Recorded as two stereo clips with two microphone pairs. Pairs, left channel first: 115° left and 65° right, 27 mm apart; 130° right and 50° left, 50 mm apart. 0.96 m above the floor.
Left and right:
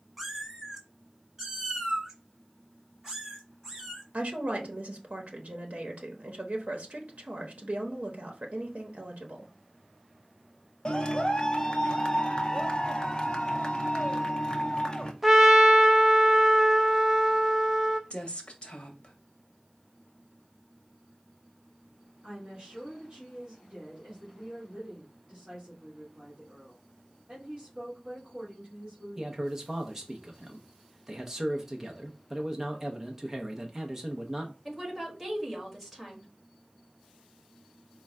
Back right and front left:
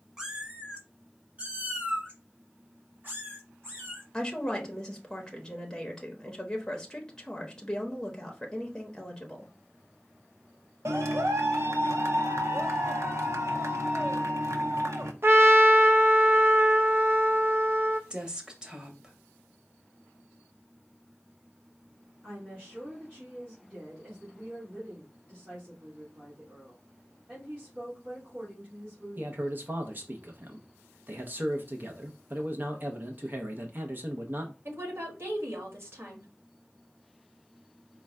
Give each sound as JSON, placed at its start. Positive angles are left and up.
{"t": 0.2, "sound": "a cat meowing", "azimuth_deg": 0, "distance_m": 0.8}
{"t": 4.1, "sound": "a woman speaking", "azimuth_deg": -50, "distance_m": 0.8}
{"t": 10.8, "sound": "a clap", "azimuth_deg": 60, "distance_m": 0.6}
{"t": 15.2, "sound": "a trumpet", "azimuth_deg": 15, "distance_m": 0.6}
{"t": 18.1, "sound": "a woman speaking", "azimuth_deg": 115, "distance_m": 0.9}
{"t": 22.2, "sound": "a woman speaking", "azimuth_deg": 0, "distance_m": 1.8}
{"t": 29.2, "sound": "a man speaking", "azimuth_deg": 10, "distance_m": 0.6}
{"t": 34.6, "sound": "a woman speaking", "azimuth_deg": 20, "distance_m": 1.7}